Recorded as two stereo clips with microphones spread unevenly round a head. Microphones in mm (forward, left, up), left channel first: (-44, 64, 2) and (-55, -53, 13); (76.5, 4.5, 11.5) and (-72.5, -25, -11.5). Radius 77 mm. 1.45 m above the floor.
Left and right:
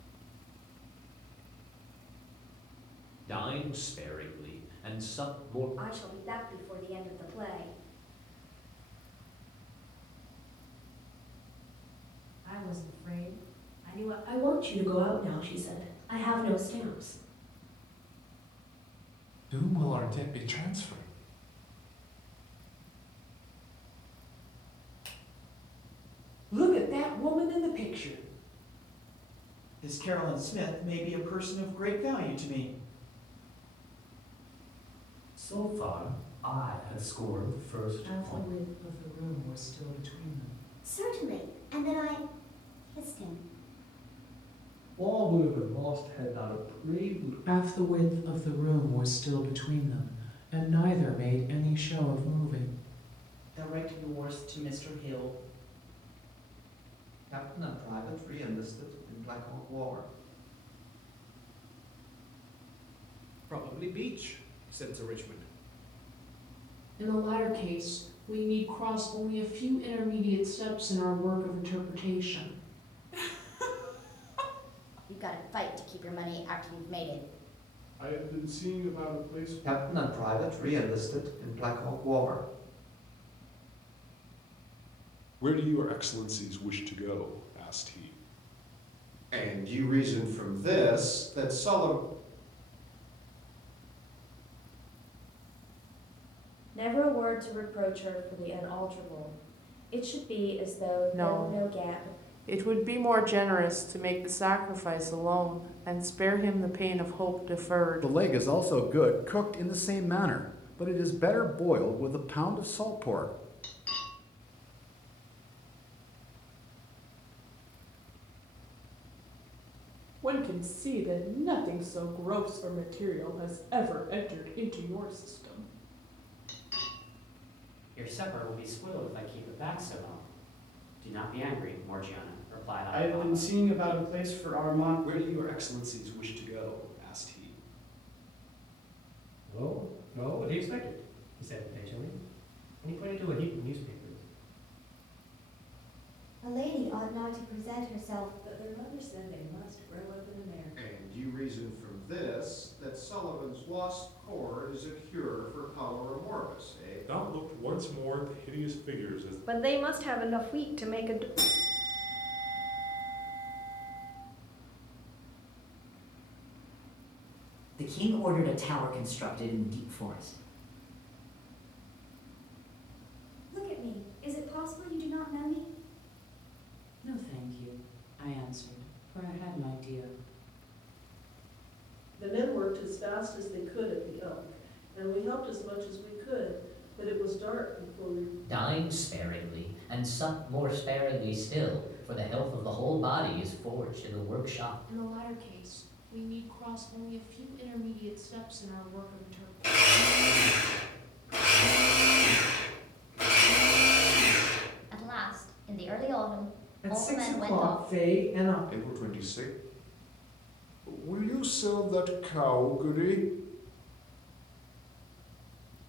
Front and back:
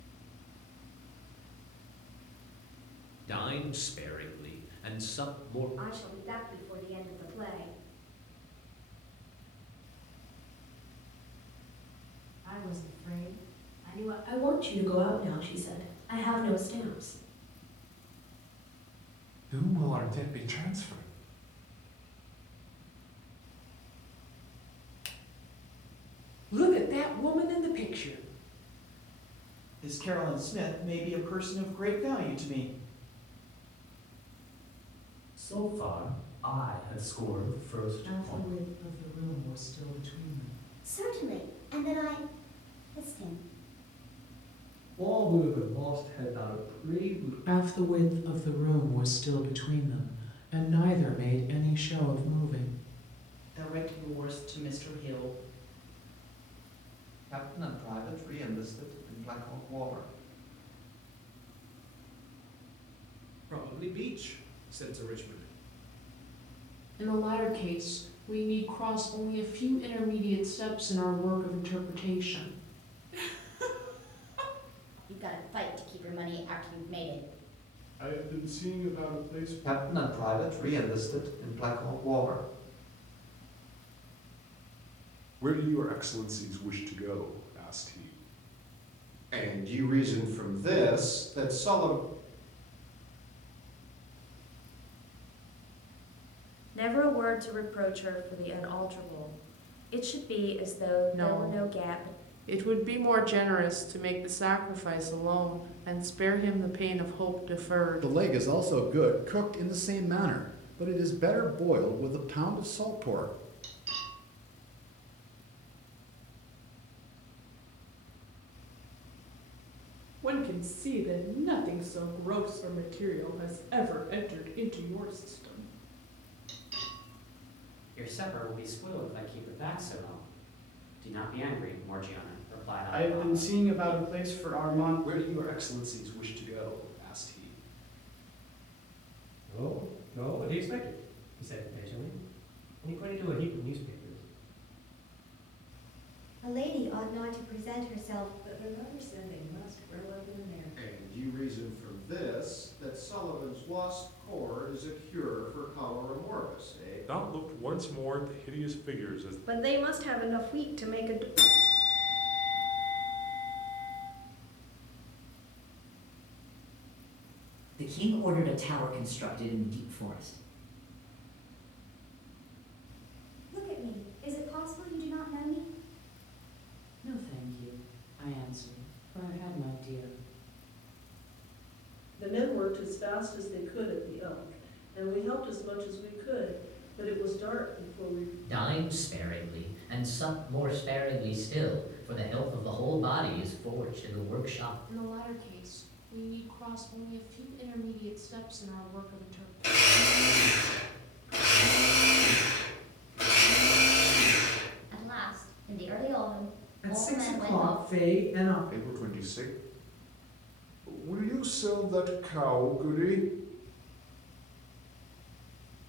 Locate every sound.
3.2 s a man speaking: straight ahead, 0.7 m
5.8 s a woman speaking: 170° right, 1.0 m
12.4 s a woman speaking: 105° right, 2 m
14.2 s a woman speaking: 40° right, 2.5 m
19.5 s a man speaking: 125° left, 0.9 m
25.1 s a finger snap: 15° left, 0.6 m
26.5 s a woman speaking: 5° right, 0.8 m
29.8 s a man speaking: 100° left, 0.8 m
35.4 s a man speaking: 75° left, 2 m
38.0 s a woman speaking: 65° left, 2.5 m
40.8 s a woman speaking: 70° left, 2.5 m
45.0 s a man speaking: 110° right, 2 m
47.5 s a woman speaking: 50° left, 0.8 m
53.5 s a woman speaking: 40° right, 2 m
57.3 s a man speaking: 85° right, 2.0 m
63.5 s a man speaking: 170° right, 0.8 m
67.0 s a woman speaking: 45° right, 0.9 m
73.1 s laughter: 155° left, 1.3 m
75.1 s a woman speaking: 145° left, 0.8 m
78.0 s a man speaking: 25° right, 2.5 m
79.6 s a man speaking: 45° right, 1.8 m
85.4 s a man speaking: 120° left, 0.6 m
89.3 s a man speaking: 120° right, 1.1 m
96.8 s a woman speaking: 25° left, 0.6 m
101.1 s a woman speaking: 165° right, 0.5 m
108.0 s a man speaking: 160° left, 0.5 m
113.6 s cutlery clinking: 160° left, 0.6 m
120.2 s a woman speaking: 145° right, 0.5 m
126.5 s cutlery clinking: 155° left, 0.8 m
128.0 s a man speaking: 55° left, 1.3 m
132.9 s a man speaking: 85° right, 1.5 m
135.0 s a man speaking: 115° right, 1.0 m
139.5 s a man speaking: 105° right, 2.0 m
146.4 s a woman speaking: 25° right, 1.3 m
148.4 s a woman speaking: 35° right, 2.5 m
150.8 s a man speaking: 60° left, 2 m
157.1 s a man speaking: 85° right, 0.7 m
159.5 s a woman speaking: 170° right, 0.6 m
161.4 s a bell: 15° left, 0.8 m
167.8 s a man speaking: 160° left, 1.4 m
173.5 s a woman speaking: 90° left, 1.4 m
177.0 s a woman speaking: 90° left, 1.2 m
182.2 s a woman speaking: 30° right, 2 m
188.4 s a man speaking: 150° right, 1.3 m
194.9 s a woman speaking: 100° right, 1.1 m
199.6 s a blender: 45° left, 1.4 m
204.9 s a woman speaking: 170° left, 1.4 m
206.8 s a woman speaking: 25° left, 1.6 m
208.7 s a man speaking: 120° left, 1.1 m
210.9 s a man speaking: 125° left, 0.8 m